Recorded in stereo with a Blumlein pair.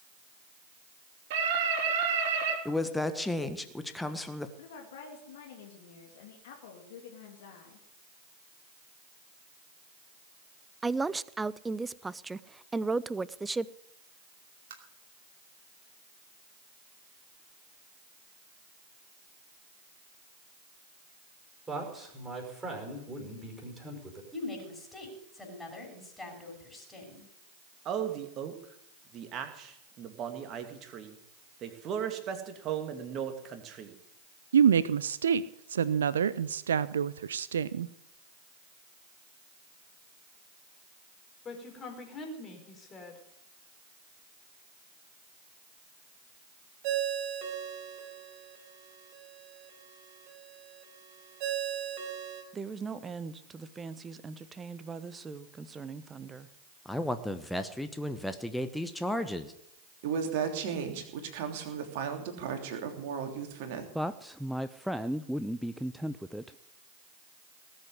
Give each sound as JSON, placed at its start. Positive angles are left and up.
{"t": 1.3, "sound": "a scream", "azimuth_deg": -50, "distance_m": 5.0}
{"t": 2.6, "sound": "a woman speaking", "azimuth_deg": 5, "distance_m": 1.4}
{"t": 4.6, "sound": "a woman speaking", "azimuth_deg": 55, "distance_m": 3.0}
{"t": 10.8, "sound": "a woman speaking", "azimuth_deg": -10, "distance_m": 0.5}
{"t": 14.7, "sound": "tapping", "azimuth_deg": -55, "distance_m": 2.5}
{"t": 21.7, "sound": "a man speaking", "azimuth_deg": -10, "distance_m": 5.5}
{"t": 24.3, "sound": "a woman speaking", "azimuth_deg": 10, "distance_m": 6.5}
{"t": 27.9, "sound": "a man speaking", "azimuth_deg": -30, "distance_m": 2.5}
{"t": 34.5, "sound": "a woman speaking", "azimuth_deg": -70, "distance_m": 0.6}
{"t": 41.5, "sound": "a woman speaking", "azimuth_deg": 25, "distance_m": 4.5}
{"t": 46.8, "sound": "a ringtone", "azimuth_deg": -45, "distance_m": 4.0}
{"t": 52.5, "sound": "a woman speaking", "azimuth_deg": -15, "distance_m": 1.0}
{"t": 56.9, "sound": "a man speaking", "azimuth_deg": 5, "distance_m": 1.0}
{"t": 60.0, "sound": "a woman speaking", "azimuth_deg": -50, "distance_m": 3.0}
{"t": 64.0, "sound": "a man speaking", "azimuth_deg": 0, "distance_m": 0.5}